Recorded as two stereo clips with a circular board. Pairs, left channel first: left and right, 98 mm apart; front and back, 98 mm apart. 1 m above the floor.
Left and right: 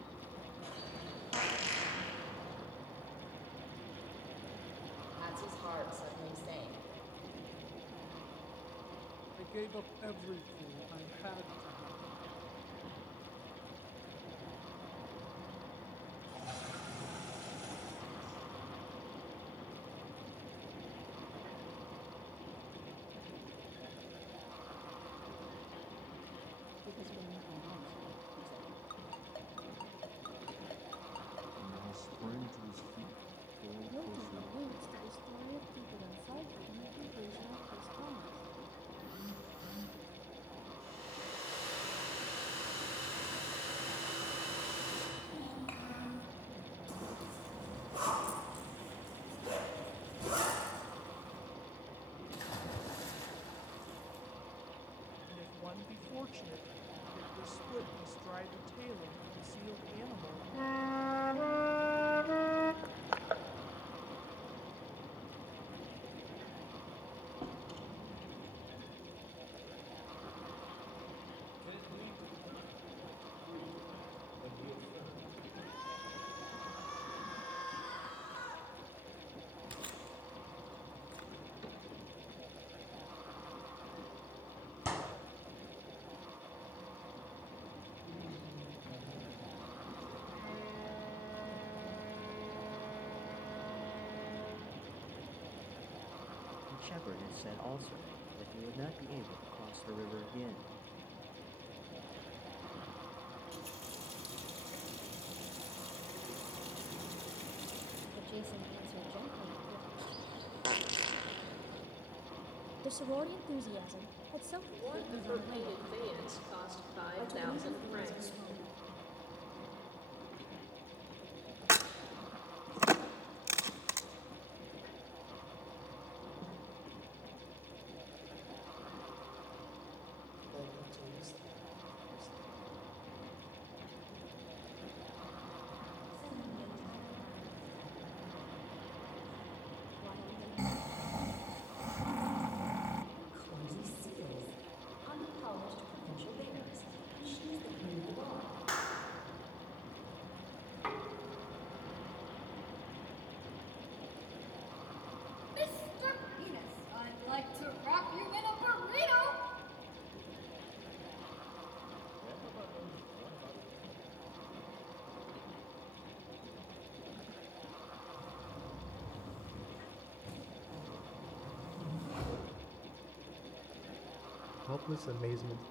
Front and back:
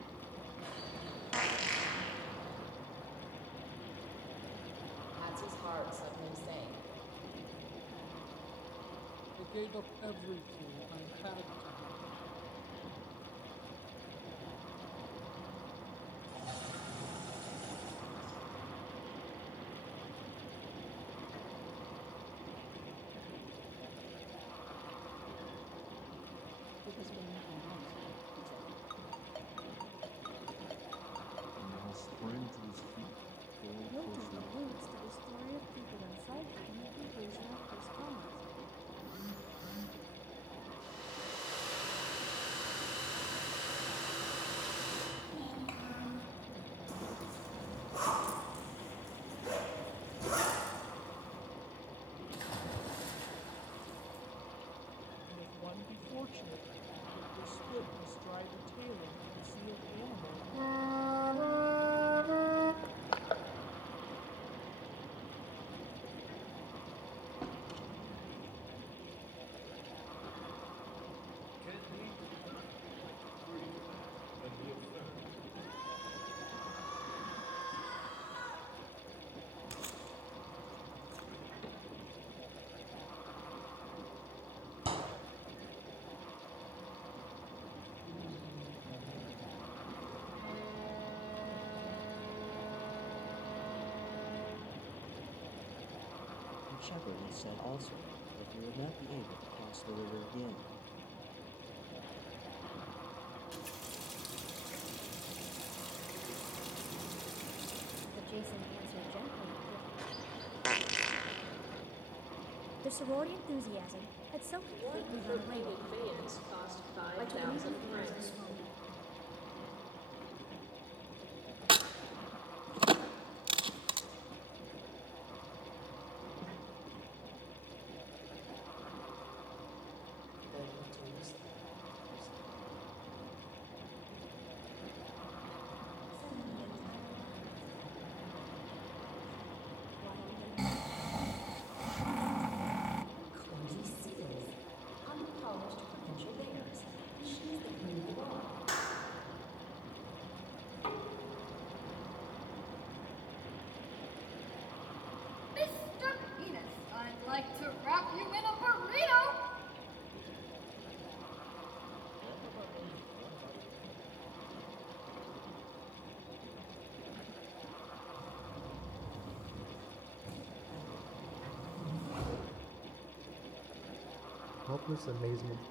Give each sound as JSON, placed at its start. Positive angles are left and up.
{"t": 0.6, "sound": "a bird", "azimuth_deg": -80, "distance_m": 6.0}
{"t": 5.2, "sound": "a woman speaking", "azimuth_deg": -130, "distance_m": 3.5}
{"t": 9.4, "sound": "a woman speaking", "azimuth_deg": 25, "distance_m": 0.7}
{"t": 16.3, "sound": "a toilet flushing", "azimuth_deg": -140, "distance_m": 3.5}
{"t": 26.9, "sound": "a man speaking", "azimuth_deg": -125, "distance_m": 1.1}
{"t": 28.9, "sound": "a ringtone", "azimuth_deg": 45, "distance_m": 1.4}
{"t": 31.6, "sound": "a man speaking", "azimuth_deg": -45, "distance_m": 0.7}
{"t": 33.9, "sound": "a woman speaking", "azimuth_deg": -125, "distance_m": 1.0}
{"t": 38.9, "sound": "a phone buzzing", "azimuth_deg": -45, "distance_m": 2.5}
{"t": 40.8, "sound": "a hair dryer", "azimuth_deg": -85, "distance_m": 9.0}
{"t": 45.2, "sound": "a child speaking", "azimuth_deg": 20, "distance_m": 4.0}
{"t": 46.9, "sound": "a zipper", "azimuth_deg": -50, "distance_m": 7.5}
{"t": 52.3, "sound": "a splash", "azimuth_deg": 30, "distance_m": 3.5}
{"t": 55.3, "sound": "a woman speaking", "azimuth_deg": 0, "distance_m": 0.7}
{"t": 60.5, "sound": "a flute", "azimuth_deg": 165, "distance_m": 0.7}
{"t": 62.8, "sound": "crushing", "azimuth_deg": -25, "distance_m": 1.0}
{"t": 67.4, "sound": "a drawer", "azimuth_deg": -85, "distance_m": 1.4}
{"t": 71.6, "sound": "a man speaking", "azimuth_deg": -70, "distance_m": 4.0}
{"t": 75.5, "sound": "a shout", "azimuth_deg": 5, "distance_m": 5.0}
{"t": 79.7, "sound": "chewing", "azimuth_deg": -120, "distance_m": 2.5}
{"t": 81.6, "sound": "a cupboard door", "azimuth_deg": -40, "distance_m": 5.5}
{"t": 84.8, "sound": "a gunshot", "azimuth_deg": -155, "distance_m": 1.8}
{"t": 88.0, "sound": "a man speaking", "azimuth_deg": -70, "distance_m": 9.0}
{"t": 90.3, "sound": "a violin", "azimuth_deg": -135, "distance_m": 8.0}
{"t": 96.7, "sound": "a man speaking", "azimuth_deg": -15, "distance_m": 0.7}
{"t": 103.5, "sound": "a running tap", "azimuth_deg": -90, "distance_m": 1.9}
{"t": 108.2, "sound": "a woman speaking", "azimuth_deg": -115, "distance_m": 1.3}
{"t": 110.0, "sound": "a bird", "azimuth_deg": -80, "distance_m": 1.0}
{"t": 112.8, "sound": "a woman speaking", "azimuth_deg": -120, "distance_m": 0.7}
{"t": 114.8, "sound": "a woman speaking", "azimuth_deg": -125, "distance_m": 4.5}
{"t": 117.2, "sound": "a woman speaking", "azimuth_deg": -80, "distance_m": 3.5}
{"t": 121.7, "sound": "a crack", "azimuth_deg": -155, "distance_m": 0.7}
{"t": 126.4, "sound": "a snare drum", "azimuth_deg": -85, "distance_m": 1.6}
{"t": 130.5, "sound": "a man speaking", "azimuth_deg": -135, "distance_m": 2.5}
{"t": 136.1, "sound": "a woman speaking", "azimuth_deg": -5, "distance_m": 5.0}
{"t": 140.6, "sound": "snoring", "azimuth_deg": -95, "distance_m": 0.6}
{"t": 143.1, "sound": "a woman speaking", "azimuth_deg": 25, "distance_m": 4.5}
{"t": 148.7, "sound": "a clap", "azimuth_deg": 10, "distance_m": 2.5}
{"t": 150.8, "sound": "knocking", "azimuth_deg": -10, "distance_m": 0.6}
{"t": 155.6, "sound": "a shout", "azimuth_deg": -100, "distance_m": 2.5}
{"t": 162.2, "sound": "a man speaking", "azimuth_deg": -145, "distance_m": 1.8}
{"t": 168.2, "sound": "a zipper", "azimuth_deg": -110, "distance_m": 10.0}
{"t": 174.7, "sound": "a man speaking", "azimuth_deg": -175, "distance_m": 0.7}